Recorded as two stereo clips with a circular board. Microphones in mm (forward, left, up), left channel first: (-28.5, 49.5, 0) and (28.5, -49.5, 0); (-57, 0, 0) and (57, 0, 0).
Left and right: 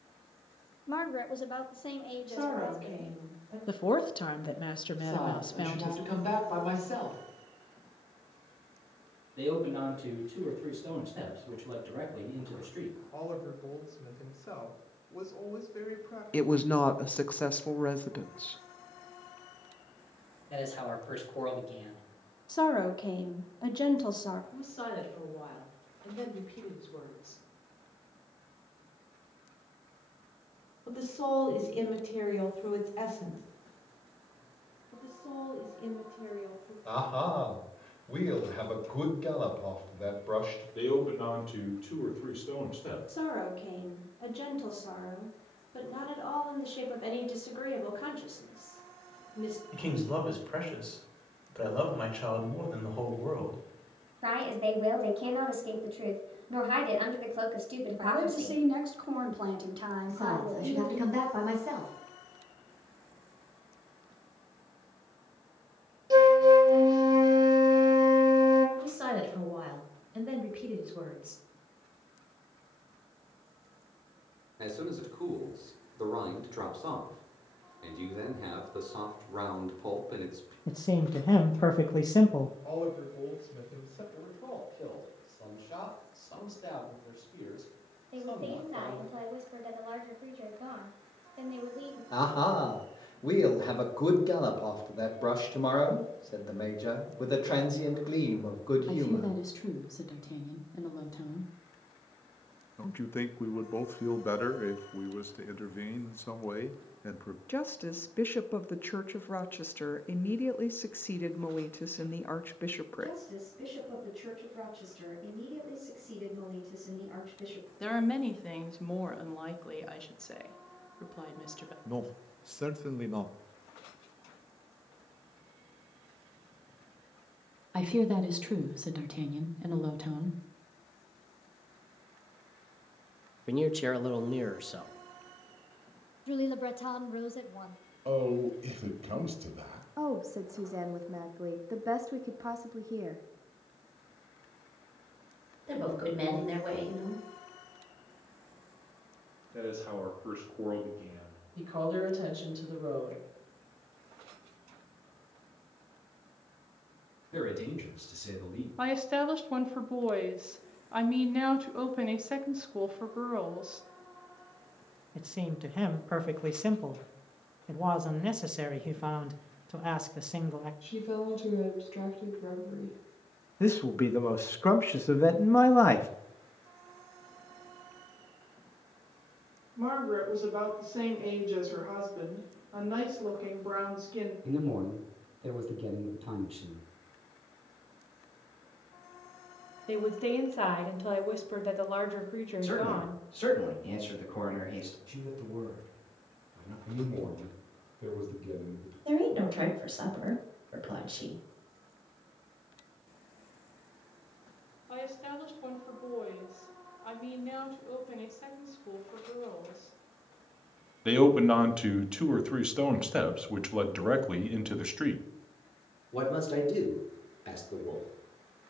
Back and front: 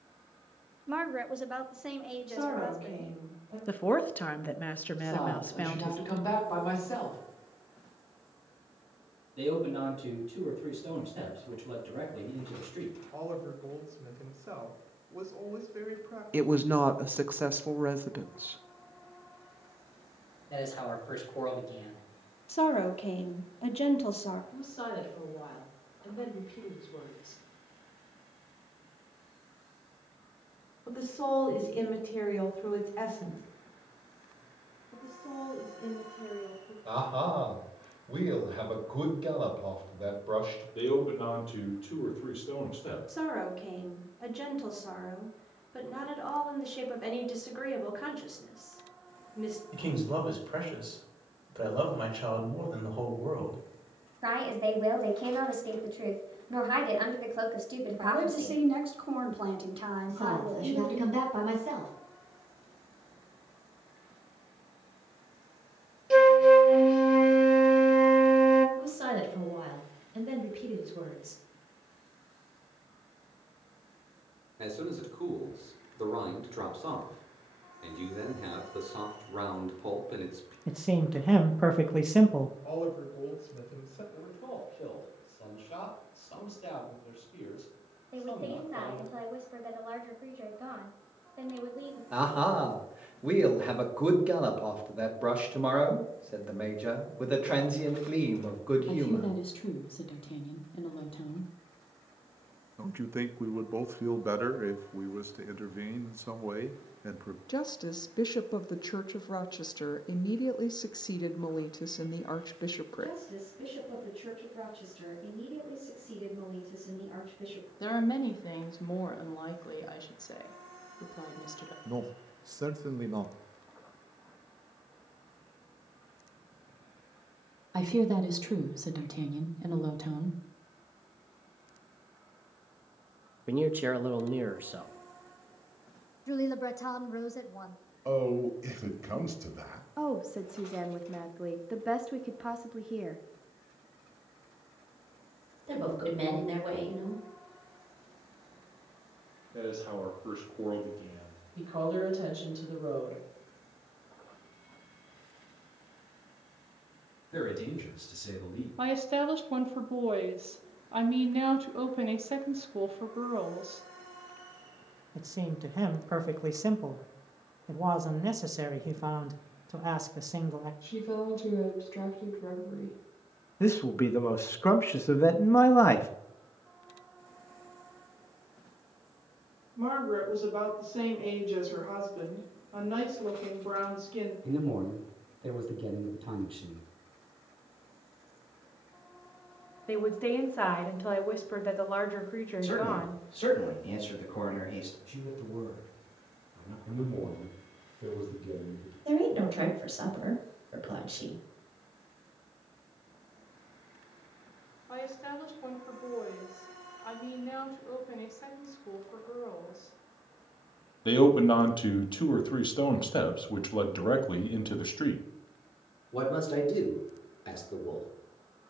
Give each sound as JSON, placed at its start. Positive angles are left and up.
{"t": 0.9, "sound": "a woman speaking", "azimuth_deg": 70, "distance_m": 0.5}
{"t": 2.3, "sound": "a woman speaking", "azimuth_deg": -10, "distance_m": 4.5}
{"t": 3.7, "sound": "a woman speaking", "azimuth_deg": 110, "distance_m": 0.6}
{"t": 5.0, "sound": "a woman speaking", "azimuth_deg": 125, "distance_m": 4.0}
{"t": 9.4, "sound": "a man speaking", "azimuth_deg": 5, "distance_m": 5.0}
{"t": 13.1, "sound": "a woman speaking", "azimuth_deg": 60, "distance_m": 1.8}
{"t": 16.3, "sound": "a woman speaking", "azimuth_deg": 55, "distance_m": 0.6}
{"t": 20.5, "sound": "a man speaking", "azimuth_deg": 125, "distance_m": 2.5}
{"t": 22.5, "sound": "a woman speaking", "azimuth_deg": 165, "distance_m": 1.0}
{"t": 24.5, "sound": "a woman speaking", "azimuth_deg": 140, "distance_m": 3.5}
{"t": 30.9, "sound": "a woman speaking", "azimuth_deg": 110, "distance_m": 2.5}
{"t": 34.9, "sound": "a woman speaking", "azimuth_deg": 120, "distance_m": 1.4}
{"t": 36.9, "sound": "a man speaking", "azimuth_deg": 40, "distance_m": 3.0}
{"t": 40.8, "sound": "a man speaking", "azimuth_deg": 145, "distance_m": 2.0}
{"t": 43.1, "sound": "a woman speaking", "azimuth_deg": 90, "distance_m": 1.6}
{"t": 49.7, "sound": "a man speaking", "azimuth_deg": 40, "distance_m": 3.0}
{"t": 54.2, "sound": "a woman speaking", "azimuth_deg": -40, "distance_m": 2.0}
{"t": 57.8, "sound": "a woman speaking", "azimuth_deg": -25, "distance_m": 1.8}
{"t": 60.1, "sound": "a woman speaking", "azimuth_deg": 0, "distance_m": 4.5}
{"t": 66.1, "sound": "a flute", "azimuth_deg": -75, "distance_m": 1.0}
{"t": 68.8, "sound": "a woman speaking", "azimuth_deg": 15, "distance_m": 3.0}
{"t": 74.6, "sound": "a man speaking", "azimuth_deg": -10, "distance_m": 2.5}
{"t": 80.7, "sound": "a man speaking", "azimuth_deg": 85, "distance_m": 0.6}
{"t": 82.6, "sound": "a woman speaking", "azimuth_deg": 155, "distance_m": 2.5}
{"t": 84.1, "sound": "a man speaking", "azimuth_deg": 170, "distance_m": 4.0}
{"t": 88.1, "sound": "a woman speaking", "azimuth_deg": -40, "distance_m": 1.5}
{"t": 92.1, "sound": "a man speaking", "azimuth_deg": 75, "distance_m": 1.8}
{"t": 98.9, "sound": "a woman speaking", "azimuth_deg": 170, "distance_m": 1.0}
{"t": 102.8, "sound": "a man speaking", "azimuth_deg": 60, "distance_m": 0.5}
{"t": 107.5, "sound": "a woman speaking", "azimuth_deg": 180, "distance_m": 0.5}
{"t": 113.0, "sound": "a woman speaking", "azimuth_deg": 25, "distance_m": 3.5}
{"t": 117.8, "sound": "a woman speaking", "azimuth_deg": -160, "distance_m": 0.8}
{"t": 121.8, "sound": "a man speaking", "azimuth_deg": 20, "distance_m": 0.6}
{"t": 127.7, "sound": "a woman speaking", "azimuth_deg": 10, "distance_m": 1.0}
{"t": 133.5, "sound": "a man speaking", "azimuth_deg": 30, "distance_m": 0.6}
{"t": 136.3, "sound": "a woman speaking", "azimuth_deg": 125, "distance_m": 0.7}
{"t": 138.1, "sound": "a man speaking", "azimuth_deg": -60, "distance_m": 1.1}
{"t": 140.0, "sound": "a woman speaking", "azimuth_deg": -75, "distance_m": 0.7}
{"t": 145.7, "sound": "a woman speaking", "azimuth_deg": 10, "distance_m": 4.0}
{"t": 149.5, "sound": "a man speaking", "azimuth_deg": 0, "distance_m": 1.3}
{"t": 151.6, "sound": "a woman speaking", "azimuth_deg": -15, "distance_m": 5.0}
{"t": 157.3, "sound": "a man speaking", "azimuth_deg": 130, "distance_m": 4.5}
{"t": 158.8, "sound": "a woman speaking", "azimuth_deg": 20, "distance_m": 1.0}
{"t": 165.2, "sound": "a man speaking", "azimuth_deg": 15, "distance_m": 0.7}
{"t": 170.8, "sound": "a woman speaking", "azimuth_deg": 115, "distance_m": 3.0}
{"t": 173.6, "sound": "a man speaking", "azimuth_deg": 150, "distance_m": 0.6}
{"t": 179.8, "sound": "a woman speaking", "azimuth_deg": -10, "distance_m": 2.0}
{"t": 184.4, "sound": "a man speaking", "azimuth_deg": -35, "distance_m": 4.5}
{"t": 189.9, "sound": "a woman speaking", "azimuth_deg": 110, "distance_m": 1.3}
{"t": 192.6, "sound": "a man speaking", "azimuth_deg": 145, "distance_m": 3.0}
{"t": 195.1, "sound": "a man speaking", "azimuth_deg": -15, "distance_m": 4.5}
{"t": 196.8, "sound": "a man speaking", "azimuth_deg": -30, "distance_m": 5.0}
{"t": 199.1, "sound": "a woman speaking", "azimuth_deg": -20, "distance_m": 3.0}
{"t": 204.9, "sound": "a woman speaking", "azimuth_deg": 115, "distance_m": 1.8}
{"t": 211.1, "sound": "a man speaking", "azimuth_deg": -140, "distance_m": 0.9}
{"t": 216.1, "sound": "a man speaking", "azimuth_deg": 140, "distance_m": 3.0}